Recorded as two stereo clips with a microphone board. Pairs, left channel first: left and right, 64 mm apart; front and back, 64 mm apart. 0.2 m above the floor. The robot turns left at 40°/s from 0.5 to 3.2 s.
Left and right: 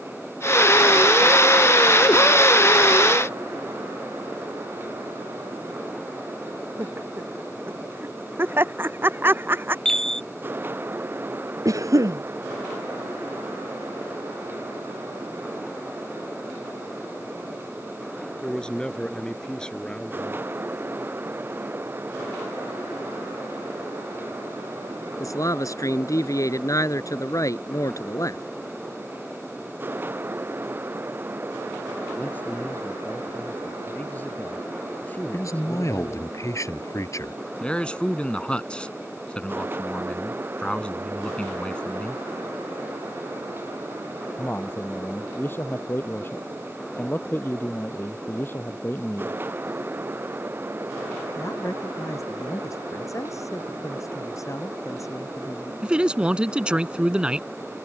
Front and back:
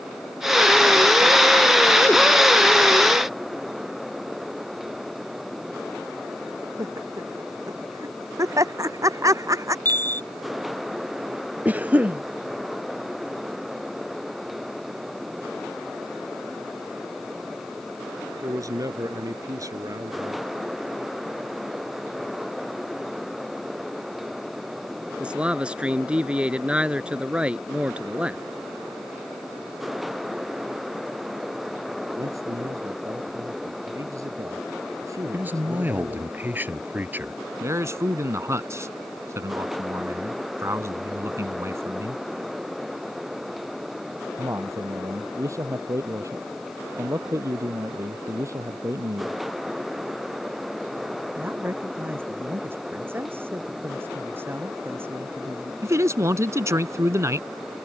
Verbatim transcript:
There was never any peace around him. This lava stream deviated neither to the right nor to the left. It is a mild and patient creature. There is food in the huts, said an awful woman, drowsily looking away from me. Come on, said Miriam. We shall have great worship. And what could you do nightly, for you shall have great need. Not recognize the youngest princess, said the prince to himself, as he looked at him. If it is wanted to drink through the night,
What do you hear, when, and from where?
6.8 s laughter: 145° right
9.8 s a chime: 170° left
11.7 s a cough: 115° right
18.4 s a man speaking: 165° left
25.2 s a man speaking: 110° left
32.2 s a man speaking: 155° left
35.3 s a man speaking: 120° left
37.6 s a man speaking: 160° left
44.4 s a man speaking: 145° left
51.4 s a woman speaking: 125° left
55.8 s a man speaking: 160° right